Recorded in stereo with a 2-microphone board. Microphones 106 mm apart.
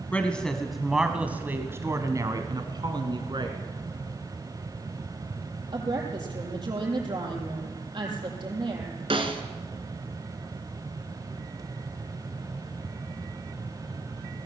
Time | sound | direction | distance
0.1 | a woman speaking | 10° left (ahead or behind) | 1.8 m
5.7 | a woman speaking | 45° right (ahead or behind) | 6 m
9.1 | a snare drum | 55° right (ahead or behind) | 2.5 m